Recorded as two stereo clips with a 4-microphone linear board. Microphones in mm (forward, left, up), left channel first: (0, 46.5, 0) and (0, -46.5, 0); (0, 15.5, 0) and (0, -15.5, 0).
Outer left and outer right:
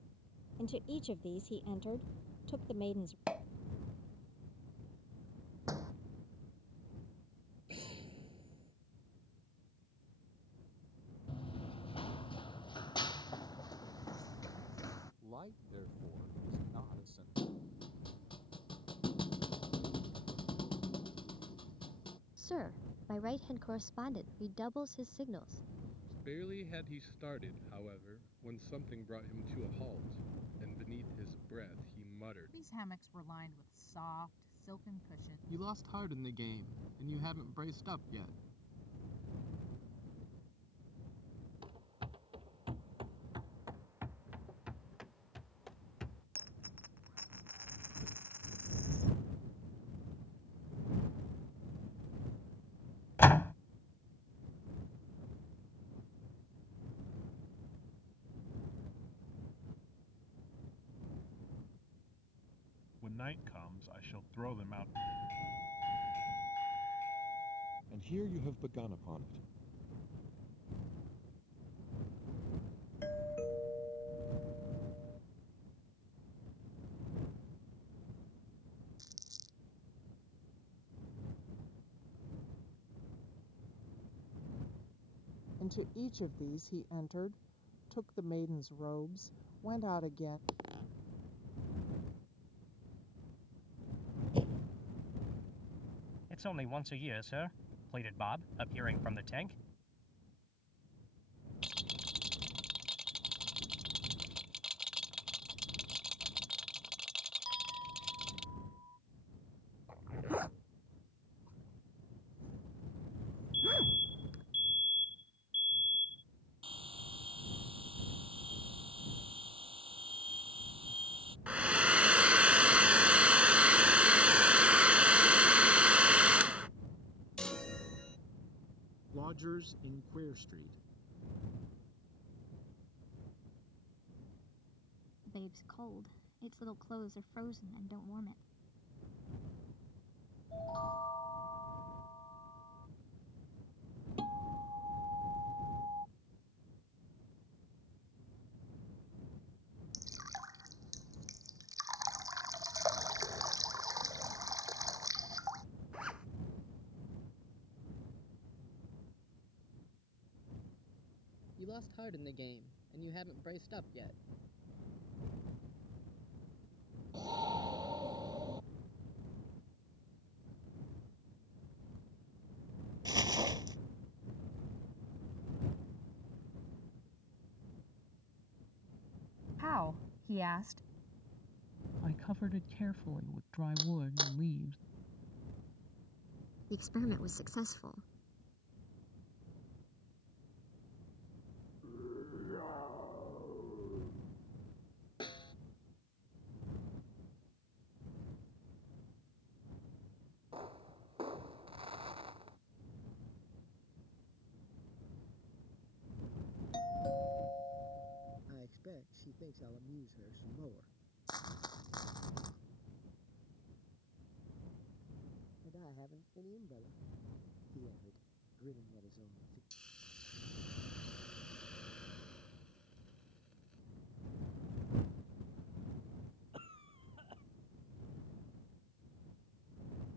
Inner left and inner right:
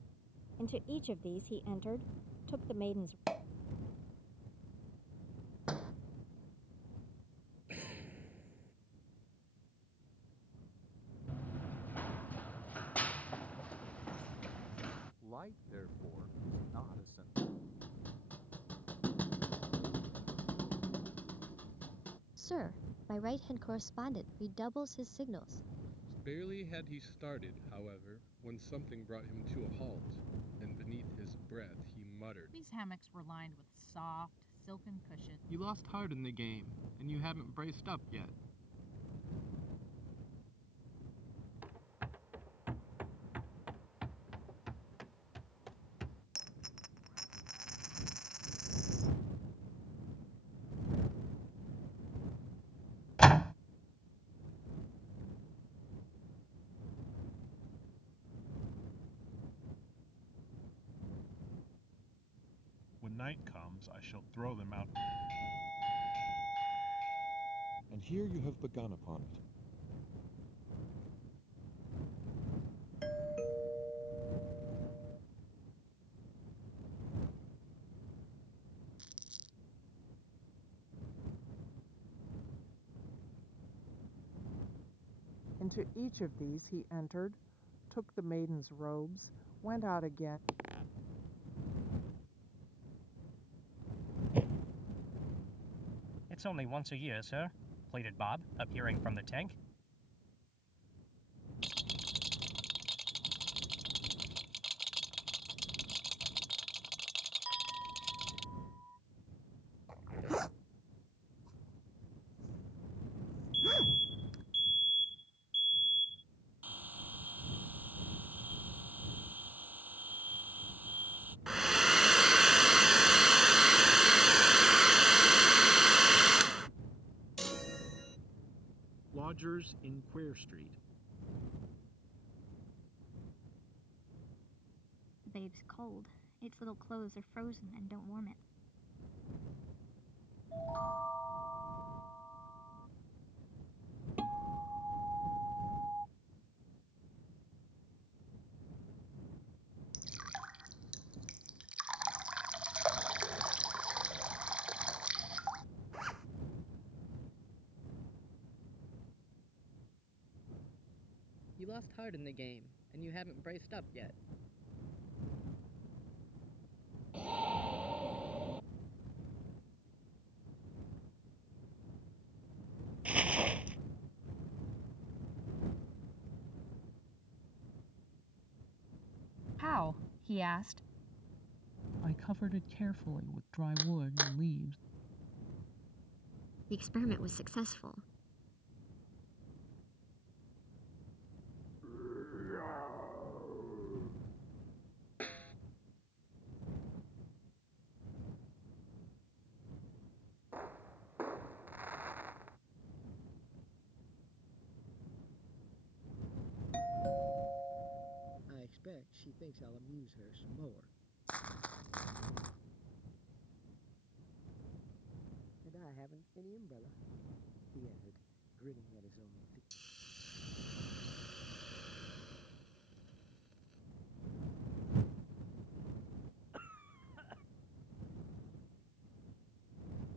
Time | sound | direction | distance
0.6 | a woman speaking | 80° left | ?
3.3 | a pop | 10° right (ahead or behind) | ?
5.7 | a door slam | 35° right (ahead or behind) | ?
7.7 | an explosion | 75° right (ahead or behind) | ?
11.3 | running footsteps | 65° left (ahead or behind) | ?
15.2 | a man speaking | 85° right | ?
17.4 | a thud | 70° left (ahead or behind) | ?
22.4 | a woman speaking | 10° right (ahead or behind) | ?
26.2 | a man speaking | 15° left (ahead or behind) | ?
32.5 | a woman speaking | 35° left (ahead or behind) | ?
35.5 | a man speaking | 50° right (ahead or behind) | ?
41.6 | running footsteps | 65° right (ahead or behind) | ?
46.4 | a dropped coin | 20° right (ahead or behind) | ?
53.2 | a door slam | 25° left (ahead or behind) | ?
63.0 | a man speaking | 20° left (ahead or behind) | ?
65.0 | a doorbell | 25° left (ahead or behind) | ?
67.9 | a man speaking | 10° right (ahead or behind) | ?
73.0 | a doorbell | 25° left (ahead or behind) | ?
79.0 | crumpling | 40° right (ahead or behind) | ?
85.6 | a woman speaking | 85° left | ?
90.5 | a dropped coin | 60° right (ahead or behind) | ?
94.3 | a whoosh | 70° right (ahead or behind) | ?
96.3 | a man speaking | 10° left (ahead or behind) | ?
101.6 | a rattle | 10° right (ahead or behind) | ?
107.5 | a clink | 55° right (ahead or behind) | ?
109.9 | a zipper | 15° right (ahead or behind) | ?
113.5 | a fire alarm | 15° right (ahead or behind) | ?
116.6 | a bell | 80° right | ?
121.5 | a hair dryer | 15° right (ahead or behind) | ?
127.4 | a chime | 10° left (ahead or behind) | ?
129.1 | a man speaking | 55° right (ahead or behind) | ?
135.3 | a woman speaking | 50° left (ahead or behind) | ?
140.5 | a chime | 60° left (ahead or behind) | ?
144.2 | a guitar | 70° right (ahead or behind) | ?
149.9 | dripping | 40° right (ahead or behind) | ?
155.9 | a zipper | 10° right (ahead or behind) | ?
161.6 | a man speaking | 55° left (ahead or behind) | ?
167.1 | a shout | 45° right (ahead or behind) | ?
173.1 | crumpling | 50° right (ahead or behind) | ?
179.6 | a woman speaking | 35° right (ahead or behind) | ?
182.0 | a woman speaking | 15° left (ahead or behind) | ?
183.8 | a camera shutter | 70° right (ahead or behind) | ?
186.7 | a woman speaking | 40° left (ahead or behind) | ?
191.8 | a scream | 80° left | ?
195.2 | a snare drum | 60° left (ahead or behind) | ?
200.5 | a pop | 85° right | ?
206.7 | a doorbell | 55° left (ahead or behind) | ?
208.5 | a man speaking | 35° right (ahead or behind) | ?
211.3 | a dropped coin | 50° left (ahead or behind) | ?
215.6 | a man speaking | 55° left (ahead or behind) | ?
219.7 | a hiss | 10° left (ahead or behind) | ?
226.5 | a cough | 85° right | ?